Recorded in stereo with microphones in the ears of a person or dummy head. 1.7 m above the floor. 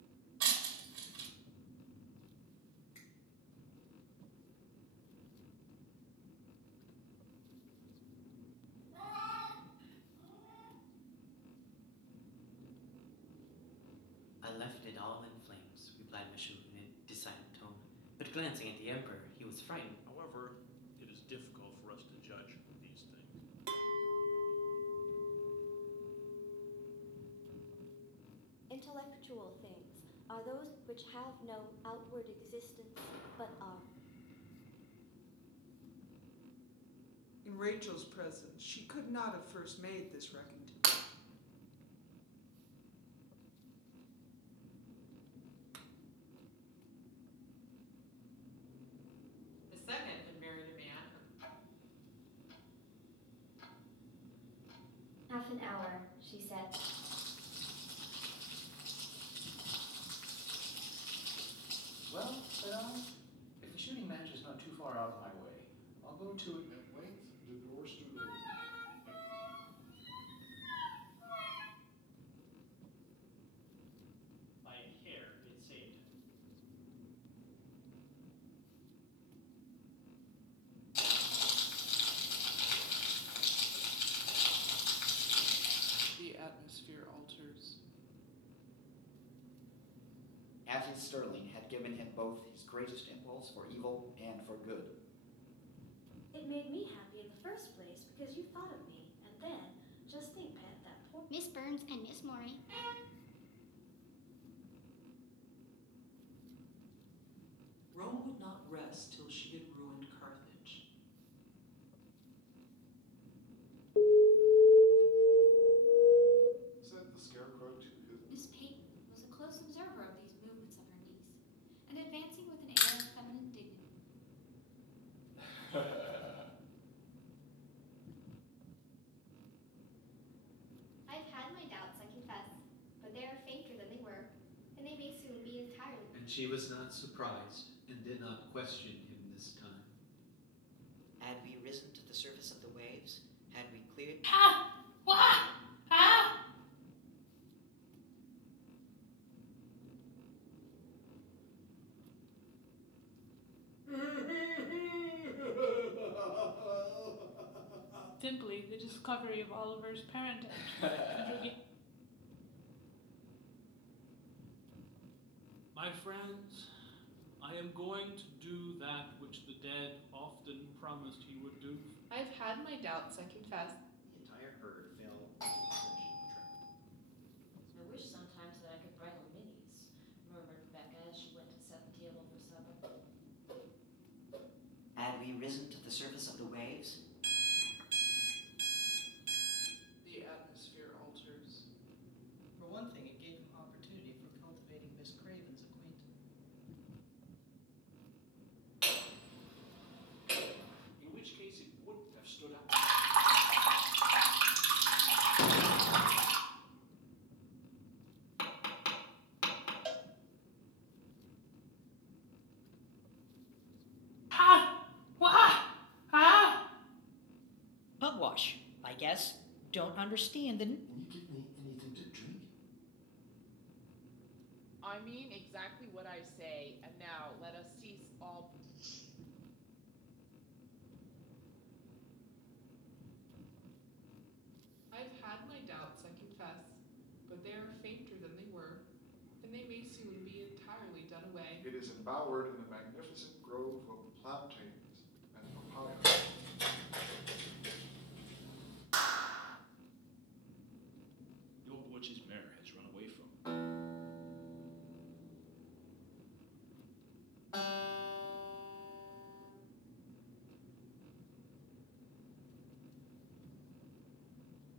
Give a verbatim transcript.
I left it all in flames, replied Mashu in a decided tone, but glancing at the Emperor, he was frightened. However, it is difficult for us to judge these things. Intellectual things are those which have no outward existence, but are. In Rachel's presence, she could not have first made this reckoning. The second had married a man. Half an hour, she said. Well, said I, if the shooting match is not too far out of my way, I'll go to it. At length, the door stood open. By a hair, it saved him. The atmosphere alters. Athens Sterling had given him both his greatest impulse for evil and for good. It made me happy in the first place because you thought of me, and then, just think, Pat, that poor Miss Burns and Miss Maury. Rome would not rest till she had ruined Carthage. Said the Scarecrow to his... Miss Peyton was a close observer of these movements of her niece, and advancing with an air of feminine dignity. I've had my doubts, I confess, but they are fainter than they were, and they may soon be entirely. And she was not surprised, and did not question him this time. Had we risen to the surface of the waves? Had we cleared... Ah! Wah! Ah! Simply the discovery of Oliver's parentage. My friends, I am going to do that which the dead often promised he would do. I've had my doubts, I confess. The entire herd fell into the trap. I wish sometimes that I could bridle Minnie's, murmured Rebecca as she went to set the table for supper. Had we risen to the surface of the waves? The atmosphere alters. For one thing, it gave him opportunity for cultivating Miss Craven's acquaintance. In which case it wouldn't have stood out. Pugwash, I guess. Don't understand the... Can you give me anything to drink? I mean exactly what I say, and now let us cease all... I've had my doubts, I confess, but they are fainter than they were, and they may soon be entirely done away. It is embowered in a magnificent grove of plantains and papayas. Your Butch's mare has run away from.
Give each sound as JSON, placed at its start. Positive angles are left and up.
{"t": 0.4, "sound": "breaking glass", "side_deg": -55, "distance_m": 1.7}
{"t": 3.0, "sound": "a finger snap", "side_deg": 35, "distance_m": 3.5}
{"t": 8.9, "sound": "a cat meowing", "side_deg": -25, "distance_m": 2.0}
{"t": 14.4, "sound": "a man speaking", "side_deg": 45, "distance_m": 1.2}
{"t": 20.1, "sound": "a man speaking", "side_deg": 50, "distance_m": 0.8}
{"t": 23.7, "sound": "a clink", "side_deg": -50, "distance_m": 1.1}
{"t": 28.7, "sound": "a woman speaking", "side_deg": 20, "distance_m": 0.8}
{"t": 33.0, "sound": "an explosion", "side_deg": 70, "distance_m": 2.5}
{"t": 37.5, "sound": "a woman speaking", "side_deg": 55, "distance_m": 1.0}
{"t": 40.8, "sound": "breaking glass", "side_deg": -55, "distance_m": 1.5}
{"t": 45.7, "sound": "chopping", "side_deg": -75, "distance_m": 1.1}
{"t": 49.7, "sound": "a woman speaking", "side_deg": 40, "distance_m": 3.5}
{"t": 51.4, "sound": "ticking", "side_deg": 75, "distance_m": 1.8}
{"t": 55.3, "sound": "a woman speaking", "side_deg": -30, "distance_m": 3.5}
{"t": 56.7, "sound": "crumpling", "side_deg": 10, "distance_m": 3.0}
{"t": 62.1, "sound": "a man speaking", "side_deg": 10, "distance_m": 3.5}
{"t": 66.7, "sound": "a man speaking", "side_deg": -40, "distance_m": 2.5}
{"t": 68.2, "sound": "a violin", "side_deg": 15, "distance_m": 1.5}
{"t": 74.6, "sound": "a man speaking", "side_deg": 35, "distance_m": 3.5}
{"t": 81.0, "sound": "crumpling", "side_deg": 55, "distance_m": 2.0}
{"t": 86.2, "sound": "a woman speaking", "side_deg": -25, "distance_m": 1.0}
{"t": 90.7, "sound": "a man speaking", "side_deg": 35, "distance_m": 1.4}
{"t": 96.3, "sound": "a woman speaking", "side_deg": 15, "distance_m": 1.9}
{"t": 101.3, "sound": "a woman speaking", "side_deg": 60, "distance_m": 0.8}
{"t": 102.7, "sound": "a violin", "side_deg": -10, "distance_m": 0.6}
{"t": 107.9, "sound": "a woman speaking", "side_deg": 40, "distance_m": 3.0}
{"t": 114.0, "sound": "an alarm", "side_deg": 65, "distance_m": 0.9}
{"t": 116.8, "sound": "a man speaking", "side_deg": 5, "distance_m": 3.5}
{"t": 118.3, "sound": "a woman speaking", "side_deg": 85, "distance_m": 1.9}
{"t": 122.8, "sound": "chewing", "side_deg": 65, "distance_m": 0.7}
{"t": 125.4, "sound": "laughter", "side_deg": 30, "distance_m": 2.5}
{"t": 131.1, "sound": "a woman speaking", "side_deg": 0, "distance_m": 4.0}
{"t": 136.1, "sound": "a man speaking", "side_deg": 75, "distance_m": 1.7}
{"t": 141.2, "sound": "a man speaking", "side_deg": -40, "distance_m": 1.4}
{"t": 144.2, "sound": "a scream", "side_deg": 45, "distance_m": 1.6}
{"t": 153.9, "sound": "laughter", "side_deg": 15, "distance_m": 3.0}
{"t": 158.2, "sound": "a woman speaking", "side_deg": 25, "distance_m": 0.8}
{"t": 160.5, "sound": "laughter", "side_deg": 65, "distance_m": 1.4}
{"t": 165.7, "sound": "a man speaking", "side_deg": -30, "distance_m": 1.0}
{"t": 172.1, "sound": "a woman speaking", "side_deg": -30, "distance_m": 0.8}
{"t": 174.1, "sound": "a man speaking", "side_deg": 75, "distance_m": 1.8}
{"t": 175.4, "sound": "a doorbell", "side_deg": 15, "distance_m": 2.5}
{"t": 177.7, "sound": "a woman speaking", "side_deg": 0, "distance_m": 1.9}
{"t": 182.8, "sound": "a whoosh", "side_deg": 20, "distance_m": 4.0}
{"t": 185.0, "sound": "a man speaking", "side_deg": 50, "distance_m": 2.0}
{"t": 187.2, "sound": "an alarm clock", "side_deg": -45, "distance_m": 1.4}
{"t": 190.0, "sound": "a woman speaking", "side_deg": 20, "distance_m": 4.5}
{"t": 192.6, "sound": "a man speaking", "side_deg": 70, "distance_m": 2.5}
{"t": 198.8, "sound": "hammering", "side_deg": -5, "distance_m": 3.5}
{"t": 201.0, "sound": "a man speaking", "side_deg": 25, "distance_m": 4.0}
{"t": 202.7, "sound": "dripping", "side_deg": -55, "distance_m": 1.4}
{"t": 205.4, "sound": "an explosion", "side_deg": 60, "distance_m": 0.6}
{"t": 208.4, "sound": "tapping", "side_deg": 80, "distance_m": 2.5}
{"t": 209.8, "sound": "a cowbell", "side_deg": -5, "distance_m": 1.2}
{"t": 214.3, "sound": "a scream", "side_deg": 85, "distance_m": 0.8}
{"t": 218.0, "sound": "a man speaking", "side_deg": 45, "distance_m": 0.7}
{"t": 220.9, "sound": "a man speaking", "side_deg": 55, "distance_m": 1.9}
{"t": 224.8, "sound": "a woman speaking", "side_deg": 0, "distance_m": 0.5}
{"t": 228.6, "sound": "chewing", "side_deg": -35, "distance_m": 2.0}
{"t": 234.9, "sound": "a woman speaking", "side_deg": -65, "distance_m": 1.4}
{"t": 241.6, "sound": "a man speaking", "side_deg": 0, "distance_m": 4.0}
{"t": 245.4, "sound": "footsteps", "side_deg": 5, "distance_m": 2.5}
{"t": 248.9, "sound": "a clap", "side_deg": -70, "distance_m": 1.4}
{"t": 251.7, "sound": "a man speaking", "side_deg": -55, "distance_m": 1.2}
{"t": 253.4, "sound": "a guitar", "side_deg": 15, "distance_m": 3.0}
{"t": 257.5, "sound": "a guitar", "side_deg": 15, "distance_m": 4.5}